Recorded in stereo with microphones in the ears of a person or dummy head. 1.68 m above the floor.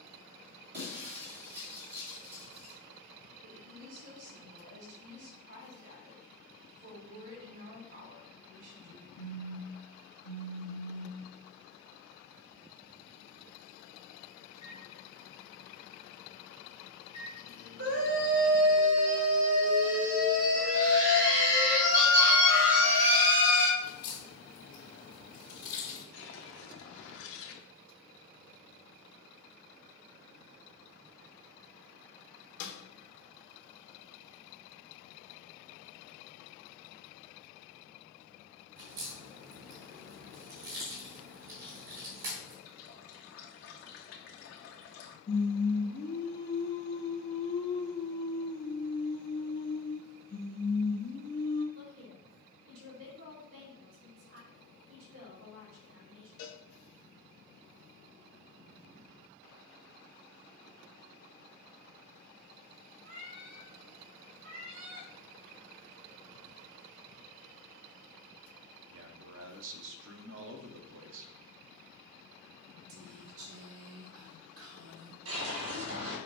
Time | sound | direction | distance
0.7 | breaking glass | 60° right (ahead or behind) | 2.5 m
3.4 | a woman speaking | 65° right (ahead or behind) | 4 m
9.2 | a phone buzzing | 60° right (ahead or behind) | 2.5 m
14.5 | a microwave | 35° left (ahead or behind) | 2.5 m
17.8 | a scream | 60° right (ahead or behind) | 3 m
23.8 | a crack | 35° left (ahead or behind) | 2 m
26.1 | a whoosh | 65° left (ahead or behind) | 1.1 m
32.6 | a snare drum | 70° left (ahead or behind) | 1.6 m
38.8 | a crack | 60° right (ahead or behind) | 3 m
42.6 | a running tap | 55° left (ahead or behind) | 1.5 m
45.3 | singing | 20° left (ahead or behind) | 2 m
51.7 | a woman speaking | 75° right (ahead or behind) | 3.5 m
56.4 | a cowbell | 65° left (ahead or behind) | 1.6 m
63.0 | a cat meowing | 55° right (ahead or behind) | 2.5 m
68.9 | a man speaking | 70° right (ahead or behind) | 1.1 m
72.9 | a woman speaking | 70° right (ahead or behind) | 1.6 m
75.2 | a whoosh | 80° right | 2 m